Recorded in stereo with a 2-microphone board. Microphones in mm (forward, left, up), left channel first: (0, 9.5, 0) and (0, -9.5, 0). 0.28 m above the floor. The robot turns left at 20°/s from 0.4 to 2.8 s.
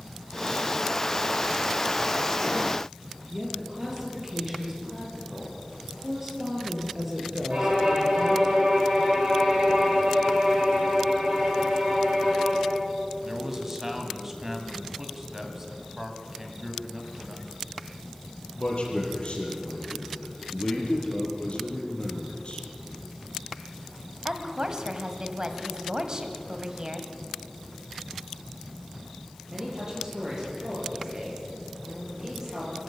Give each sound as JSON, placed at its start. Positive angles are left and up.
{"t": 3.3, "sound": "a woman speaking", "side_deg": -15, "distance_m": 5.5}
{"t": 7.5, "sound": "a violin", "side_deg": -45, "distance_m": 9.5}
{"t": 13.2, "sound": "a man speaking", "side_deg": -25, "distance_m": 2.5}
{"t": 18.6, "sound": "a man speaking", "side_deg": 60, "distance_m": 6.5}
{"t": 24.2, "sound": "a woman speaking", "side_deg": -40, "distance_m": 1.9}
{"t": 29.5, "sound": "a man speaking", "side_deg": -25, "distance_m": 7.5}